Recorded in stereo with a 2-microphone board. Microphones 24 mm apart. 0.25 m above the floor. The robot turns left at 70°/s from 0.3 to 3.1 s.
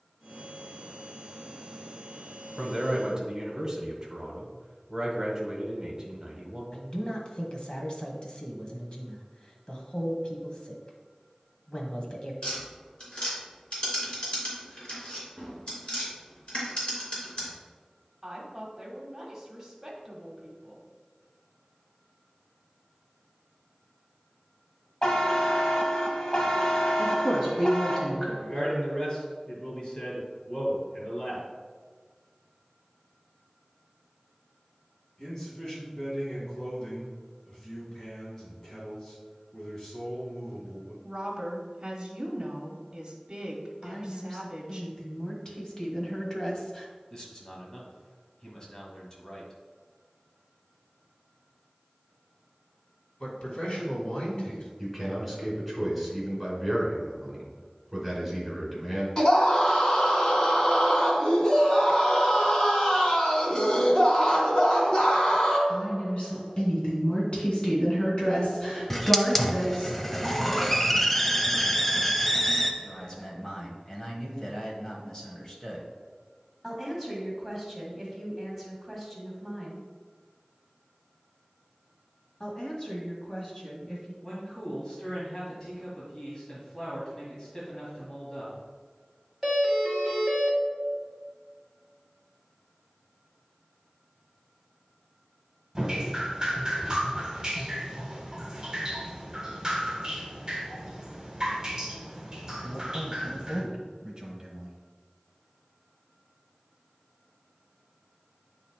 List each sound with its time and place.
2.6 s a man speaking: 20° right (ahead or behind), 1.1 m; by 6.6 s 25° right (ahead or behind), 1.1 m
6.7 s a man speaking: 40° left (ahead or behind), 1.3 m
12.4 s tapping: 40° left (ahead or behind), 2.5 m
18.2 s a woman speaking: 10° right (ahead or behind), 1.3 m
25.0 s a buzzer: 30° left (ahead or behind), 0.8 m
27.0 s a woman speaking: 20° left (ahead or behind), 1.3 m
28.4 s a man speaking: 40° left (ahead or behind), 2 m
35.2 s a man speaking: 15° left (ahead or behind), 2.5 m
41.0 s a woman speaking: 25° right (ahead or behind), 1.0 m
43.8 s a woman speaking: 25° left (ahead or behind), 1.6 m
47.1 s a man speaking: 25° left (ahead or behind), 1.4 m
53.2 s a man speaking: 50° left (ahead or behind), 2 m
54.8 s a man speaking: 5° left (ahead or behind), 2.5 m
59.2 s a scream: 35° left (ahead or behind), 1.8 m
65.7 s a woman speaking: 45° left (ahead or behind), 2.5 m
68.9 s a hiss: 10° left (ahead or behind), 0.5 m
72.8 s a man speaking: 25° left (ahead or behind), 1.3 m
76.6 s a woman speaking: 5° left (ahead or behind), 1.8 m
82.4 s a woman speaking: 30° left (ahead or behind), 1.7 m
84.2 s a man speaking: 15° left (ahead or behind), 1.7 m
89.4 s a doorbell: 5° left (ahead or behind), 1.6 m
95.8 s dripping: 30° right (ahead or behind), 1.5 m
102.6 s a man speaking: 35° right (ahead or behind), 1.2 m